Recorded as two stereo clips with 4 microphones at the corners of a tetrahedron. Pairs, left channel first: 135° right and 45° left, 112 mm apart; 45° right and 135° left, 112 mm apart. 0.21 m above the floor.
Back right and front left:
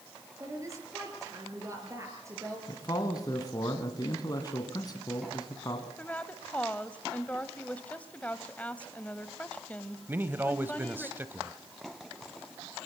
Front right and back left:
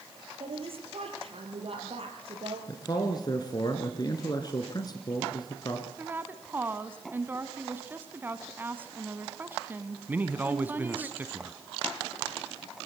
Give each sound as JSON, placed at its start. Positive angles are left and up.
{"t": 0.4, "sound": "a woman speaking", "azimuth_deg": 105, "distance_m": 4.0}
{"t": 2.7, "sound": "a man speaking", "azimuth_deg": -90, "distance_m": 1.9}
{"t": 6.0, "sound": "a woman speaking", "azimuth_deg": 170, "distance_m": 1.1}
{"t": 10.1, "sound": "a man speaking", "azimuth_deg": 90, "distance_m": 1.0}